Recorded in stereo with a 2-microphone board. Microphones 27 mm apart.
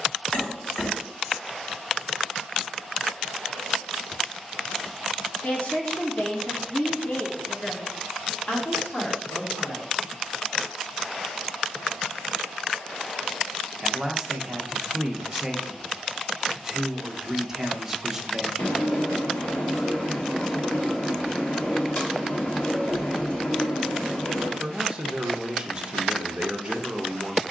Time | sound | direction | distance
0.3 | a cough | 50° left (ahead or behind) | 2.5 m
5.4 | a woman speaking | 50° left (ahead or behind) | 1.4 m
8.5 | a woman speaking | 65° left (ahead or behind) | 2.0 m
13.8 | a man speaking | 20° right (ahead or behind) | 0.7 m
18.6 | dishes clattering | 75° left (ahead or behind) | 1.2 m
24.6 | a man speaking | 40° right (ahead or behind) | 0.6 m